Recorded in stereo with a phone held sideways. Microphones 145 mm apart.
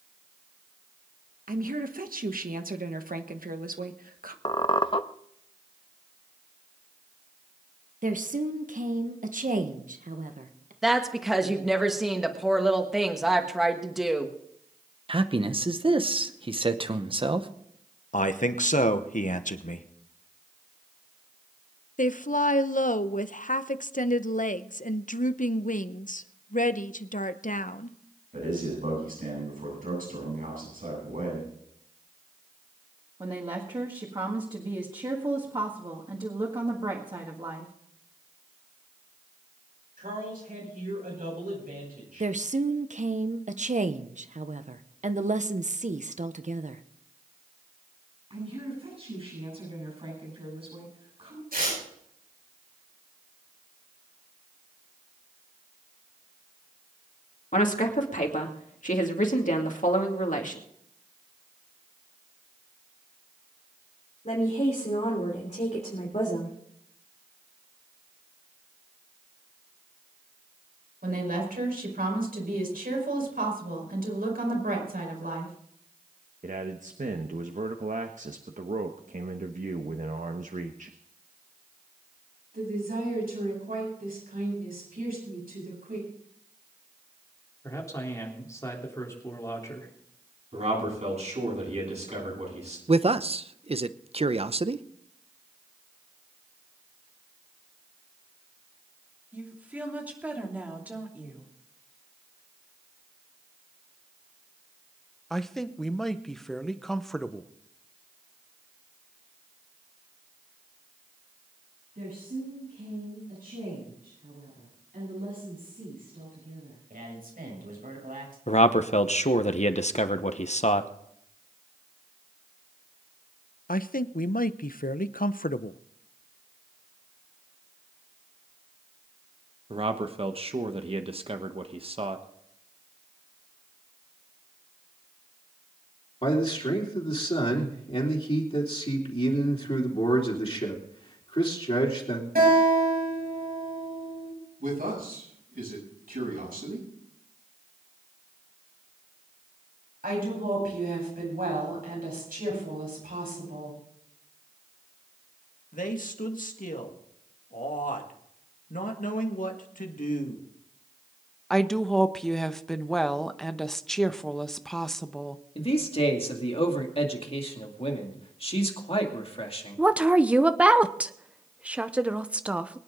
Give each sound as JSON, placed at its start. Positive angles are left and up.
{"t": 1.5, "sound": "a woman speaking", "side_deg": -75, "distance_m": 1.3}
{"t": 4.5, "sound": "a squeak", "side_deg": 35, "distance_m": 0.7}
{"t": 8.0, "sound": "a woman speaking", "side_deg": -65, "distance_m": 1.2}
{"t": 10.8, "sound": "a woman speaking", "side_deg": 0, "distance_m": 1.3}
{"t": 15.1, "sound": "a man speaking", "side_deg": -40, "distance_m": 0.9}
{"t": 18.1, "sound": "a man speaking", "side_deg": 60, "distance_m": 1.0}
{"t": 22.0, "sound": "a woman speaking", "side_deg": 65, "distance_m": 0.6}
{"t": 28.3, "sound": "a man speaking", "side_deg": -70, "distance_m": 8.0}
{"t": 33.2, "sound": "a woman speaking", "side_deg": -30, "distance_m": 1.7}
{"t": 40.0, "sound": "a man speaking", "side_deg": -75, "distance_m": 9.5}
{"t": 42.2, "sound": "a woman speaking", "side_deg": -55, "distance_m": 0.9}
{"t": 48.3, "sound": "a woman speaking", "side_deg": -40, "distance_m": 9.0}
{"t": 51.5, "sound": "tearing paper", "side_deg": -85, "distance_m": 9.5}
{"t": 57.5, "sound": "a woman speaking", "side_deg": 60, "distance_m": 2.5}
{"t": 64.2, "sound": "a woman speaking", "side_deg": 50, "distance_m": 3.5}
{"t": 71.0, "sound": "a woman speaking", "side_deg": -90, "distance_m": 5.0}
{"t": 76.4, "sound": "a man speaking", "side_deg": -60, "distance_m": 1.0}
{"t": 82.5, "sound": "a woman speaking", "side_deg": -85, "distance_m": 8.0}
{"t": 87.6, "sound": "a man speaking", "side_deg": 20, "distance_m": 3.5}
{"t": 90.5, "sound": "a man speaking", "side_deg": -50, "distance_m": 9.5}
{"t": 92.9, "sound": "a man speaking", "side_deg": -45, "distance_m": 0.6}
{"t": 99.3, "sound": "a woman speaking", "side_deg": -10, "distance_m": 3.0}
{"t": 105.3, "sound": "a man speaking", "side_deg": 0, "distance_m": 0.9}
{"t": 112.0, "sound": "a woman speaking", "side_deg": -75, "distance_m": 9.0}
{"t": 116.9, "sound": "a man speaking", "side_deg": -80, "distance_m": 7.0}
{"t": 118.5, "sound": "a man speaking", "side_deg": 50, "distance_m": 1.0}
{"t": 123.7, "sound": "a man speaking", "side_deg": 75, "distance_m": 0.6}
{"t": 129.7, "sound": "a man speaking", "side_deg": -40, "distance_m": 1.0}
{"t": 136.2, "sound": "a man speaking", "side_deg": 40, "distance_m": 2.5}
{"t": 142.3, "sound": "a guitar", "side_deg": -90, "distance_m": 9.0}
{"t": 144.6, "sound": "a man speaking", "side_deg": -80, "distance_m": 7.5}
{"t": 150.0, "sound": "a woman speaking", "side_deg": -80, "distance_m": 10.0}
{"t": 155.7, "sound": "a man speaking", "side_deg": 65, "distance_m": 1.8}
{"t": 161.5, "sound": "a woman speaking", "side_deg": 5, "distance_m": 0.8}
{"t": 165.6, "sound": "a man speaking", "side_deg": 40, "distance_m": 2.5}
{"t": 169.8, "sound": "a woman speaking", "side_deg": -10, "distance_m": 0.8}